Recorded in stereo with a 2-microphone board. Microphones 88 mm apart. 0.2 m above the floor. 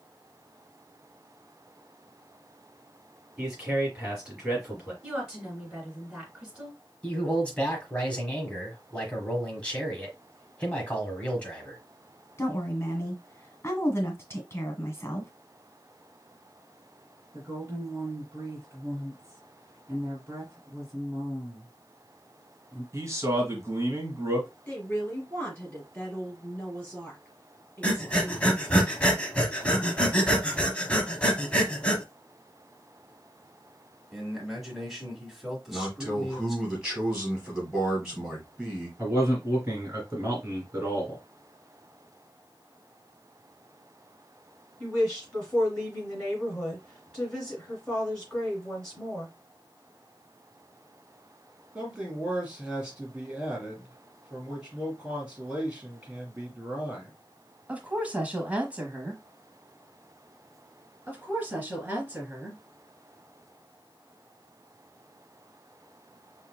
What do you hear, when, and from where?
3.4 s a man speaking: 5° right (ahead or behind), 4 m
5.0 s a woman speaking: 5° right (ahead or behind), 3 m
7.0 s a man speaking: 15° left (ahead or behind), 1.2 m
12.4 s a woman speaking: 30° left (ahead or behind), 1.6 m
17.3 s a woman speaking: 15° right (ahead or behind), 1.9 m
22.9 s a man speaking: 35° right (ahead or behind), 1.7 m
24.7 s a woman speaking: 15° left (ahead or behind), 3.5 m
27.8 s breathing: 15° left (ahead or behind), 0.8 m
34.1 s a man speaking: centre (ahead or behind), 1.5 m
35.7 s a man speaking: 5° right (ahead or behind), 3.5 m
39.0 s a man speaking: 15° right (ahead or behind), 1.8 m
44.8 s a woman speaking: 10° left (ahead or behind), 3 m
51.8 s a man speaking: 10° right (ahead or behind), 3.5 m
57.7 s a woman speaking: 15° right (ahead or behind), 1.0 m
61.1 s a woman speaking: 20° right (ahead or behind), 2 m